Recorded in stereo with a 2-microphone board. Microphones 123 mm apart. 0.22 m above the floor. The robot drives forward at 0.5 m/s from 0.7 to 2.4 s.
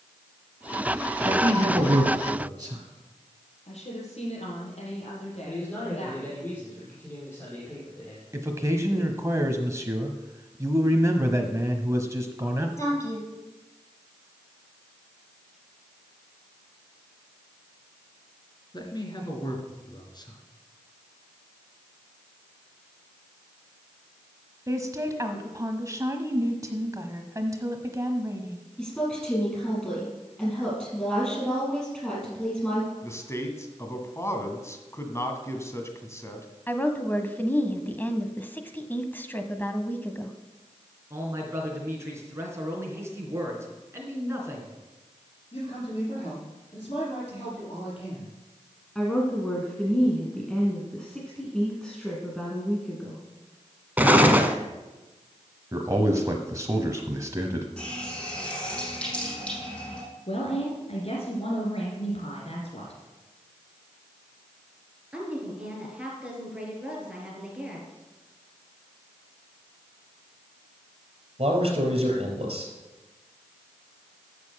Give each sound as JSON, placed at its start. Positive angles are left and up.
{"t": 1.2, "sound": "a man speaking", "side_deg": -40, "distance_m": 1.4}
{"t": 3.7, "sound": "a woman speaking", "side_deg": 60, "distance_m": 5.5}
{"t": 5.4, "sound": "a man speaking", "side_deg": 15, "distance_m": 5.5}
{"t": 8.3, "sound": "a man speaking", "side_deg": -25, "distance_m": 1.0}
{"t": 12.8, "sound": "a woman speaking", "side_deg": 25, "distance_m": 6.0}
{"t": 18.7, "sound": "a man speaking", "side_deg": 35, "distance_m": 2.5}
{"t": 24.7, "sound": "a woman speaking", "side_deg": -25, "distance_m": 1.2}
{"t": 28.8, "sound": "a woman speaking", "side_deg": 10, "distance_m": 6.5}
{"t": 33.0, "sound": "a man speaking", "side_deg": 20, "distance_m": 1.9}
{"t": 36.7, "sound": "a woman speaking", "side_deg": 15, "distance_m": 1.1}
{"t": 41.1, "sound": "a man speaking", "side_deg": -20, "distance_m": 3.0}
{"t": 45.5, "sound": "a man speaking", "side_deg": 45, "distance_m": 7.5}
{"t": 49.0, "sound": "a woman speaking", "side_deg": 5, "distance_m": 1.8}
{"t": 54.0, "sound": "an explosion", "side_deg": -15, "distance_m": 1.0}
{"t": 55.7, "sound": "a man speaking", "side_deg": -25, "distance_m": 1.1}
{"t": 57.8, "sound": "a running tap", "side_deg": 10, "distance_m": 7.0}
{"t": 60.3, "sound": "a woman speaking", "side_deg": 55, "distance_m": 3.0}
{"t": 65.1, "sound": "a woman speaking", "side_deg": -10, "distance_m": 4.0}
{"t": 71.4, "sound": "a man speaking", "side_deg": -50, "distance_m": 4.0}